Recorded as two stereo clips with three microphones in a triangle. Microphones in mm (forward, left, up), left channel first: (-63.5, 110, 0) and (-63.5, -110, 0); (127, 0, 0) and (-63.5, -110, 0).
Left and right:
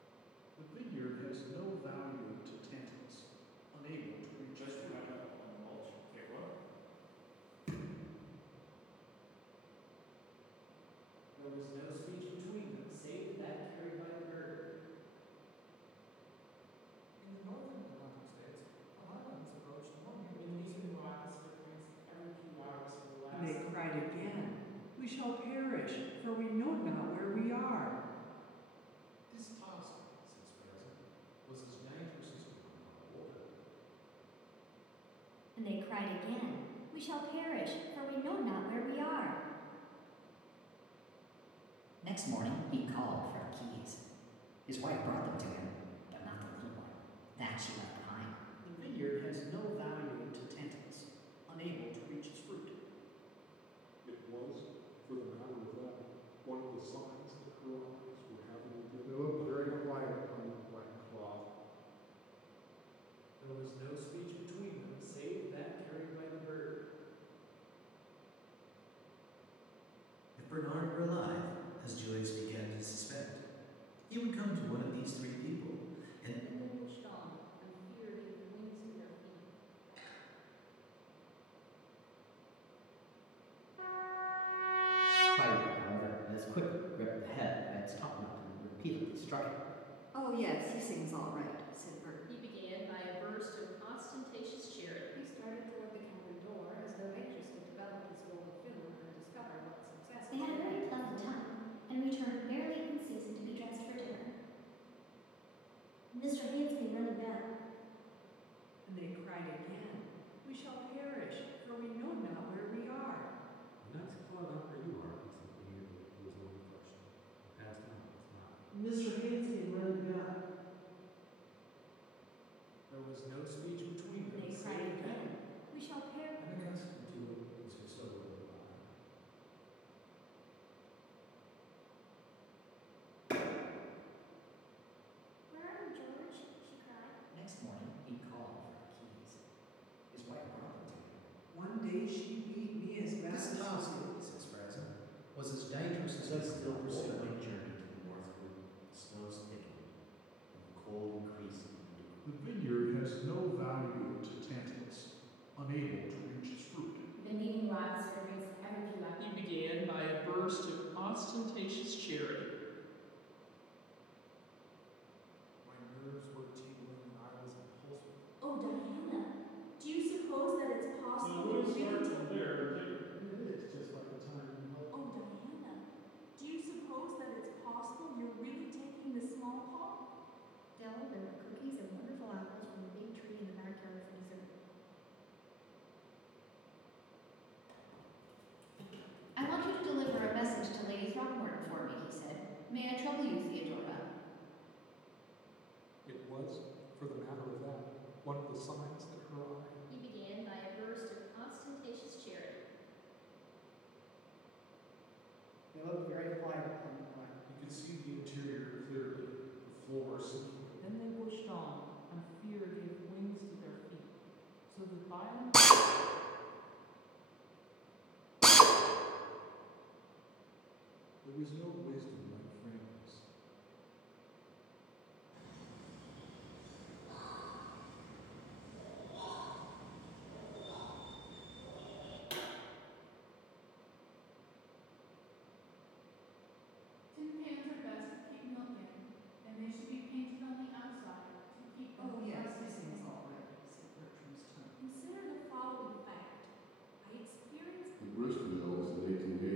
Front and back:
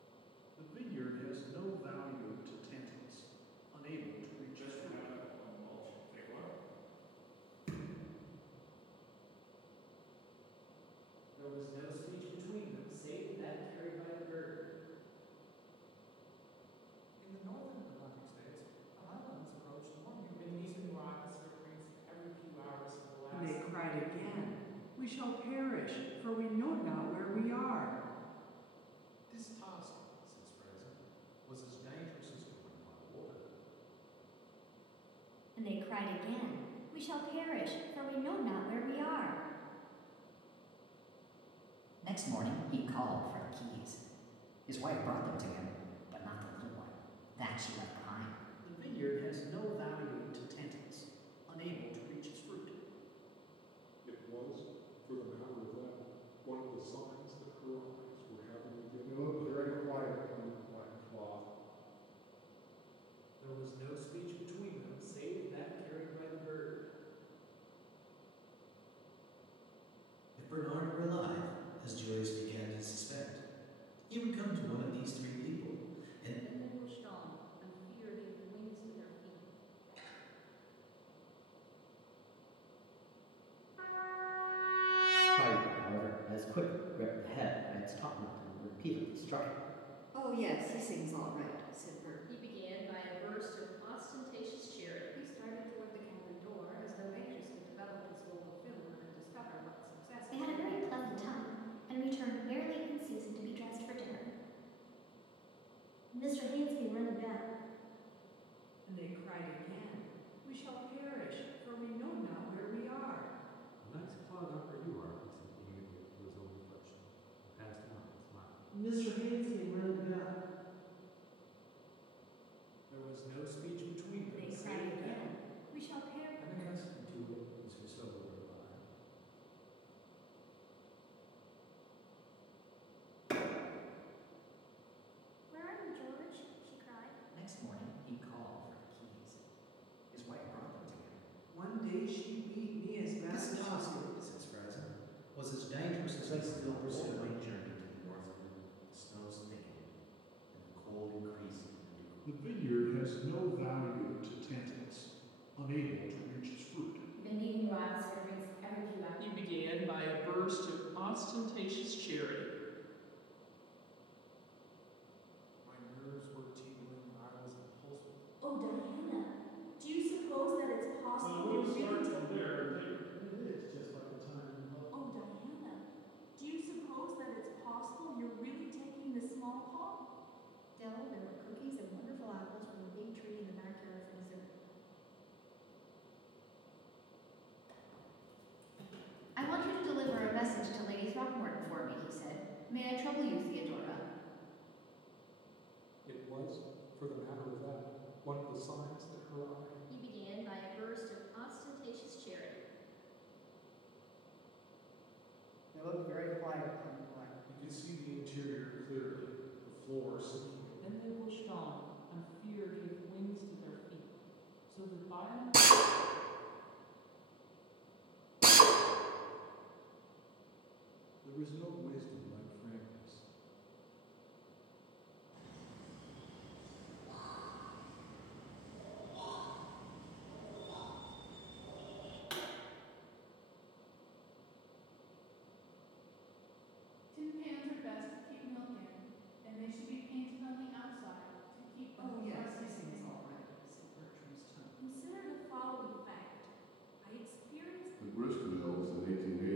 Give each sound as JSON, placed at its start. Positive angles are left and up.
{"t": 0.6, "sound": "a man speaking", "azimuth_deg": -70, "distance_m": 2.0}
{"t": 4.6, "sound": "hammering", "azimuth_deg": -130, "distance_m": 1.7}
{"t": 11.4, "sound": "a man speaking", "azimuth_deg": -95, "distance_m": 1.5}
{"t": 17.2, "sound": "a man speaking", "azimuth_deg": -30, "distance_m": 1.6}
{"t": 20.3, "sound": "a woman speaking", "azimuth_deg": -80, "distance_m": 1.5}
{"t": 23.3, "sound": "a woman speaking", "azimuth_deg": 110, "distance_m": 1.4}
{"t": 29.3, "sound": "a man speaking", "azimuth_deg": -60, "distance_m": 1.4}
{"t": 35.6, "sound": "a woman speaking", "azimuth_deg": -120, "distance_m": 1.0}
{"t": 42.0, "sound": "a man speaking", "azimuth_deg": -95, "distance_m": 1.1}
{"t": 48.6, "sound": "a man speaking", "azimuth_deg": -25, "distance_m": 1.2}
{"t": 54.0, "sound": "a man speaking", "azimuth_deg": -70, "distance_m": 2.5}
{"t": 59.1, "sound": "a man speaking", "azimuth_deg": -15, "distance_m": 2.0}
{"t": 63.4, "sound": "a man speaking", "azimuth_deg": -95, "distance_m": 2.5}
{"t": 70.4, "sound": "a man speaking", "azimuth_deg": 165, "distance_m": 2.0}
{"t": 76.4, "sound": "a woman speaking", "azimuth_deg": -60, "distance_m": 1.9}
{"t": 79.9, "sound": "cutlery clinking", "azimuth_deg": -90, "distance_m": 2.0}
{"t": 83.8, "sound": "a trumpet", "azimuth_deg": -40, "distance_m": 1.5}
{"t": 85.4, "sound": "a man speaking", "azimuth_deg": 45, "distance_m": 1.3}
{"t": 90.1, "sound": "a woman speaking", "azimuth_deg": 170, "distance_m": 1.4}
{"t": 92.3, "sound": "a woman speaking", "azimuth_deg": -140, "distance_m": 1.8}
{"t": 95.2, "sound": "a woman speaking", "azimuth_deg": -85, "distance_m": 2.0}
{"t": 100.3, "sound": "a woman speaking", "azimuth_deg": -60, "distance_m": 1.2}
{"t": 106.1, "sound": "a woman speaking", "azimuth_deg": 135, "distance_m": 1.7}
{"t": 108.9, "sound": "a woman speaking", "azimuth_deg": -80, "distance_m": 1.9}
{"t": 113.8, "sound": "a man speaking", "azimuth_deg": 125, "distance_m": 1.5}
{"t": 118.7, "sound": "a woman speaking", "azimuth_deg": -100, "distance_m": 1.4}
{"t": 122.9, "sound": "a man speaking", "azimuth_deg": -145, "distance_m": 1.8}
{"t": 124.3, "sound": "a woman speaking", "azimuth_deg": -150, "distance_m": 1.6}
{"t": 126.4, "sound": "a man speaking", "azimuth_deg": -110, "distance_m": 1.8}
{"t": 133.3, "sound": "a clap", "azimuth_deg": -60, "distance_m": 2.5}
{"t": 135.5, "sound": "a woman speaking", "azimuth_deg": -75, "distance_m": 1.5}
{"t": 137.3, "sound": "a man speaking", "azimuth_deg": -45, "distance_m": 2.0}
{"t": 141.5, "sound": "a woman speaking", "azimuth_deg": -90, "distance_m": 2.0}
{"t": 143.3, "sound": "a man speaking", "azimuth_deg": -25, "distance_m": 1.7}
{"t": 146.2, "sound": "a man speaking", "azimuth_deg": -145, "distance_m": 2.0}
{"t": 152.2, "sound": "a man speaking", "azimuth_deg": 0, "distance_m": 1.7}
{"t": 157.2, "sound": "a woman speaking", "azimuth_deg": -165, "distance_m": 1.7}
{"t": 159.2, "sound": "a woman speaking", "azimuth_deg": -110, "distance_m": 1.0}
{"t": 165.6, "sound": "a man speaking", "azimuth_deg": -130, "distance_m": 1.1}
{"t": 168.4, "sound": "a woman speaking", "azimuth_deg": -25, "distance_m": 2.5}
{"t": 171.2, "sound": "a man speaking", "azimuth_deg": -130, "distance_m": 1.9}
{"t": 173.1, "sound": "a man speaking", "azimuth_deg": -135, "distance_m": 1.4}
{"t": 174.9, "sound": "a woman speaking", "azimuth_deg": -120, "distance_m": 1.2}
{"t": 180.8, "sound": "a woman speaking", "azimuth_deg": 155, "distance_m": 1.0}
{"t": 187.7, "sound": "a squeak", "azimuth_deg": -135, "distance_m": 1.6}
{"t": 189.4, "sound": "a woman speaking", "azimuth_deg": -90, "distance_m": 1.4}
{"t": 196.1, "sound": "a man speaking", "azimuth_deg": 175, "distance_m": 1.2}
{"t": 199.9, "sound": "a woman speaking", "azimuth_deg": 115, "distance_m": 1.8}
{"t": 205.7, "sound": "a man speaking", "azimuth_deg": -90, "distance_m": 1.1}
{"t": 207.5, "sound": "a man speaking", "azimuth_deg": -85, "distance_m": 2.0}
{"t": 210.8, "sound": "a woman speaking", "azimuth_deg": 20, "distance_m": 1.1}
{"t": 215.5, "sound": "a drill", "azimuth_deg": 175, "distance_m": 0.5}
{"t": 221.2, "sound": "a man speaking", "azimuth_deg": 110, "distance_m": 1.4}
{"t": 225.3, "sound": "laughter", "azimuth_deg": -100, "distance_m": 1.9}
{"t": 232.3, "sound": "a pop", "azimuth_deg": -55, "distance_m": 1.9}
{"t": 237.1, "sound": "a woman speaking", "azimuth_deg": -100, "distance_m": 2.5}
{"t": 242.0, "sound": "a woman speaking", "azimuth_deg": -30, "distance_m": 1.5}
{"t": 244.8, "sound": "a woman speaking", "azimuth_deg": -115, "distance_m": 1.6}
{"t": 248.0, "sound": "a man speaking", "azimuth_deg": -90, "distance_m": 1.0}